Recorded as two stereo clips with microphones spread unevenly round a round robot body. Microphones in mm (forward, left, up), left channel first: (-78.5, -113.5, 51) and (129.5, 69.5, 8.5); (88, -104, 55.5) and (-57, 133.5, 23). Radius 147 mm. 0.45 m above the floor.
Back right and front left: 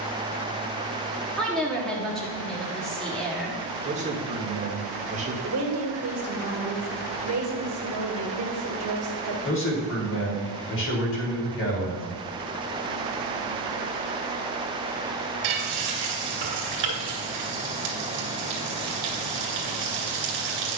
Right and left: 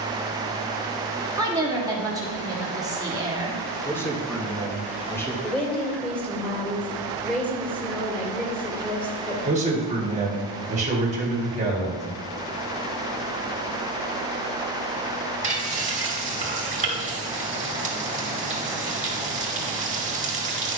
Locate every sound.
1.4 s a woman speaking: 110° left, 1.4 m
3.9 s a man speaking: 25° left, 1.3 m
5.4 s a woman speaking: 30° left, 2.0 m
9.4 s a man speaking: 175° left, 1.9 m
15.4 s frying: 55° left, 2 m